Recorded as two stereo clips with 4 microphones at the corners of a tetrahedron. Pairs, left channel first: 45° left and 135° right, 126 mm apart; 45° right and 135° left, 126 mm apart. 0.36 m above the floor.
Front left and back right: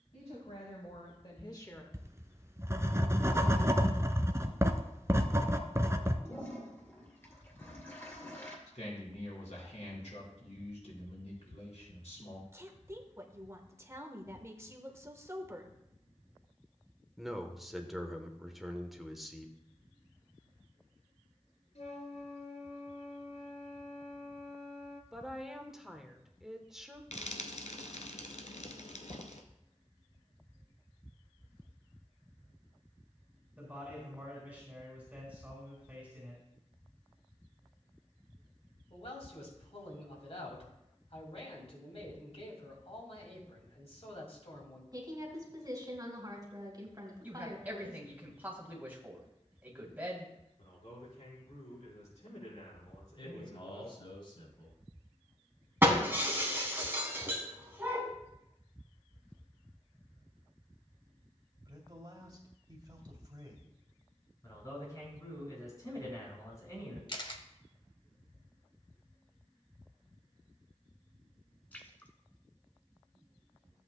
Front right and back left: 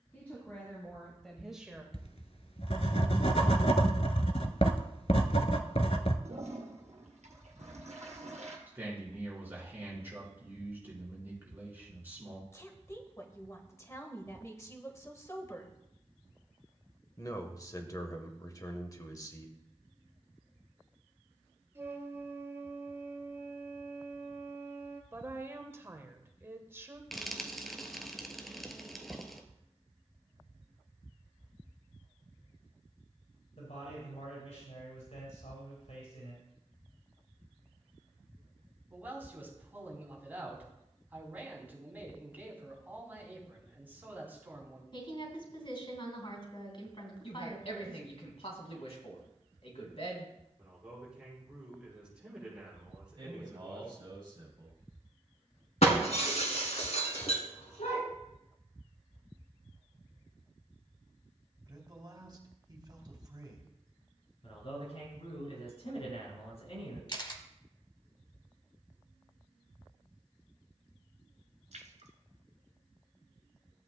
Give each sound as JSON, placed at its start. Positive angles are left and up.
{"t": 0.1, "sound": "a woman speaking", "azimuth_deg": 30, "distance_m": 3.0}
{"t": 1.9, "sound": "writing", "azimuth_deg": -70, "distance_m": 0.7}
{"t": 6.2, "sound": "a toilet flushing", "azimuth_deg": 115, "distance_m": 1.9}
{"t": 8.7, "sound": "a man speaking", "azimuth_deg": 60, "distance_m": 3.5}
{"t": 12.5, "sound": "a woman speaking", "azimuth_deg": -85, "distance_m": 1.0}
{"t": 17.2, "sound": "a man speaking", "azimuth_deg": -45, "distance_m": 0.9}
{"t": 21.8, "sound": "a flute", "azimuth_deg": 65, "distance_m": 1.0}
{"t": 25.1, "sound": "a woman speaking", "azimuth_deg": 145, "distance_m": 0.9}
{"t": 27.1, "sound": "frying", "azimuth_deg": 45, "distance_m": 1.0}
{"t": 33.6, "sound": "a man speaking", "azimuth_deg": -60, "distance_m": 4.0}
{"t": 38.9, "sound": "a man speaking", "azimuth_deg": 65, "distance_m": 2.5}
{"t": 44.9, "sound": "a woman speaking", "azimuth_deg": -80, "distance_m": 3.0}
{"t": 47.2, "sound": "a man speaking", "azimuth_deg": -60, "distance_m": 2.5}
{"t": 50.6, "sound": "a man speaking", "azimuth_deg": 55, "distance_m": 5.5}
{"t": 53.2, "sound": "a man speaking", "azimuth_deg": 80, "distance_m": 5.0}
{"t": 55.8, "sound": "breaking glass", "azimuth_deg": -65, "distance_m": 1.6}
{"t": 61.6, "sound": "a man speaking", "azimuth_deg": 180, "distance_m": 2.0}
{"t": 64.4, "sound": "a man speaking", "azimuth_deg": -15, "distance_m": 4.5}
{"t": 67.1, "sound": "a camera shutter", "azimuth_deg": 0, "distance_m": 0.9}
{"t": 71.7, "sound": "a splash", "azimuth_deg": 120, "distance_m": 0.9}